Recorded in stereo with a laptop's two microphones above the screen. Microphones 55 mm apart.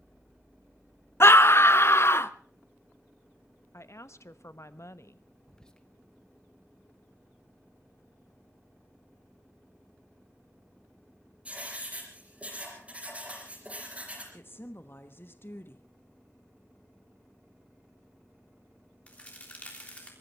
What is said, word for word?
Ah! I asked her for my money. It symbolizes duty.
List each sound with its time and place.
1.2 s a scream: 50° left (ahead or behind), 1.1 m
3.7 s a woman speaking: 60° left (ahead or behind), 1.0 m
5.5 s whispering: 15° left (ahead or behind), 1.0 m
11.4 s writing: 20° right (ahead or behind), 4 m
14.3 s a woman speaking: 50° left (ahead or behind), 1.3 m
19.1 s a crack: 30° left (ahead or behind), 3.5 m